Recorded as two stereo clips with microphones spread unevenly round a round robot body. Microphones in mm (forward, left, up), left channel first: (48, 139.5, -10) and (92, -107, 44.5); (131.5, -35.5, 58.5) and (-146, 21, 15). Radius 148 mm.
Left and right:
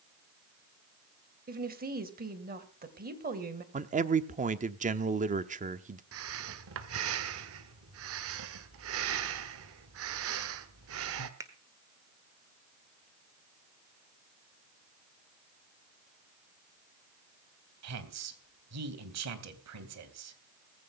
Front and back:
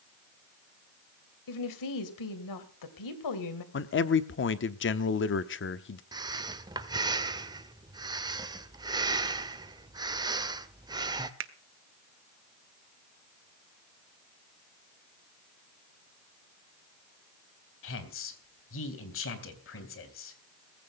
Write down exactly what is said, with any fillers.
Even if these be not the people you imagine. On every point of general literature, he... Hence, ye enchanted princes.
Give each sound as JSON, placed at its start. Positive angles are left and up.
{"t": 1.5, "sound": "a woman speaking", "azimuth_deg": -20, "distance_m": 3.0}
{"t": 3.7, "sound": "a man speaking", "azimuth_deg": -25, "distance_m": 1.0}
{"t": 6.1, "sound": "breathing", "azimuth_deg": -120, "distance_m": 1.2}
{"t": 11.4, "sound": "a finger snap", "azimuth_deg": -165, "distance_m": 1.2}
{"t": 17.8, "sound": "a woman speaking", "azimuth_deg": -60, "distance_m": 3.5}